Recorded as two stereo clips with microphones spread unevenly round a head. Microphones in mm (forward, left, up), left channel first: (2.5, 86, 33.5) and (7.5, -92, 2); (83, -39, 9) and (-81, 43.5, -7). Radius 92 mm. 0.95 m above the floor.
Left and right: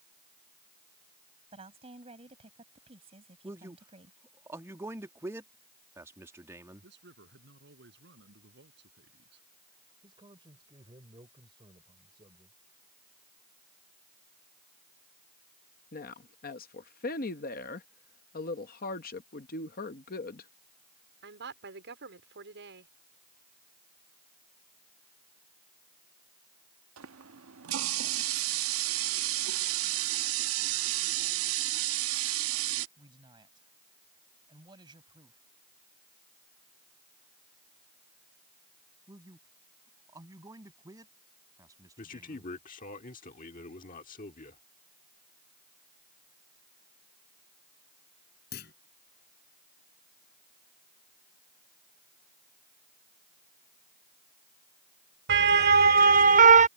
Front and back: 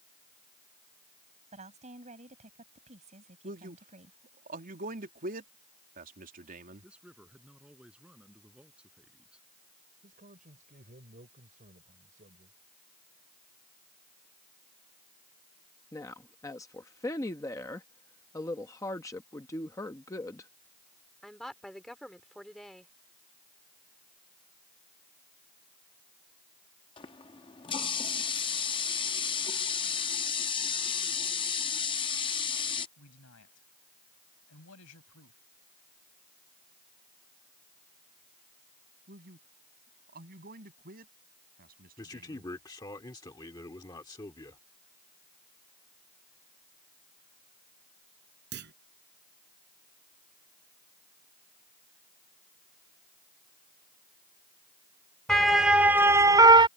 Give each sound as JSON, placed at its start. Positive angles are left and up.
{"t": 1.5, "sound": "a woman speaking", "azimuth_deg": -150}
{"t": 3.4, "sound": "a man speaking", "azimuth_deg": -165}
{"t": 6.8, "sound": "a man speaking", "azimuth_deg": -120}
{"t": 10.0, "sound": "a man speaking", "azimuth_deg": -155}
{"t": 15.9, "sound": "a woman speaking", "azimuth_deg": 50}
{"t": 21.2, "sound": "a woman speaking", "azimuth_deg": -115}
{"t": 27.0, "sound": "a running tap", "azimuth_deg": -90}
{"t": 33.0, "sound": "a man speaking", "azimuth_deg": -20}
{"t": 39.1, "sound": "a man speaking", "azimuth_deg": -160}
{"t": 42.0, "sound": "a man speaking", "azimuth_deg": 45}
{"t": 48.5, "sound": "a clunk", "azimuth_deg": 120}
{"t": 55.3, "sound": "a siren", "azimuth_deg": -115}